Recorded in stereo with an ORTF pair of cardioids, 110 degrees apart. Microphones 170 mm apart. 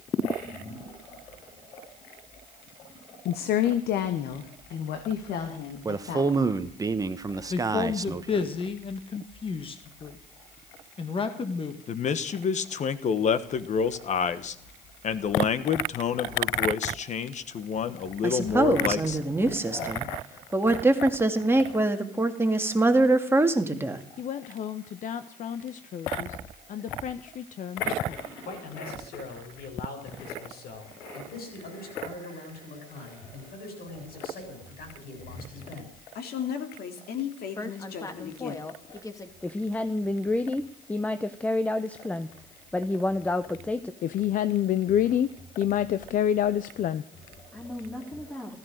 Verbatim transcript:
Concerning Daniel and what befell him. Where the full moon beaming from the sky smote. They formed a busy and confused group. In rapid movement, the mischievous twinkle left the girl's eyes, and the languid tone of her voice changed to one a little more like... I suppose, under the new system. But what difference does it make whether the poor thing is smothered or frozen to death? He went home to dance round his trophies, and the French returned to Spain. Quite unnecessarily, we allowed that this was so. If this the others crowded around to look on, and Featherstone in his excitement forgot that he had lost his bet. I shall never place any faith First, in his judgment again. He gives a... If he hadn't been greedy, he might have carried out his plan. But he wanted our potato. If he hadn't been greedy, he might have carried out his plan. I know nothing about it.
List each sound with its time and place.
3.2 s a woman speaking: 70° left, 0.8 m; by 6.7 s 75° left, 3 m
5.8 s a man speaking: 20° right, 0.9 m
7.5 s a man speaking: 30° left, 1.6 m
11.9 s a man speaking: 45° left, 1.4 m
18.2 s a woman speaking: 15° right, 2 m
24.2 s a woman speaking: 50° left, 1.0 m
28.4 s a man speaking: 65° left, 5 m
31.1 s a man speaking: 65° left, 7.5 m
36.1 s a woman speaking: 65° left, 3 m
37.5 s a woman speaking: 20° left, 2.5 m
39.4 s a woman speaking: 10° left, 0.8 m
44.0 s a woman speaking: 55° left, 0.7 m
47.5 s a woman speaking: 5° left, 3 m